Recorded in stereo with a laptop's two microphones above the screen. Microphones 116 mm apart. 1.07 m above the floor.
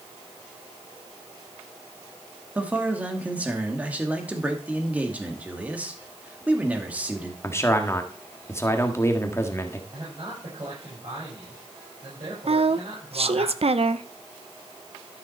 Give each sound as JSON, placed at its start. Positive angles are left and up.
{"t": 2.5, "sound": "a man speaking", "side_deg": -15, "distance_m": 2.5}
{"t": 7.4, "sound": "a man speaking", "side_deg": 25, "distance_m": 1.7}
{"t": 9.9, "sound": "a man speaking", "side_deg": -45, "distance_m": 6.0}
{"t": 12.5, "sound": "a woman speaking", "side_deg": -60, "distance_m": 0.7}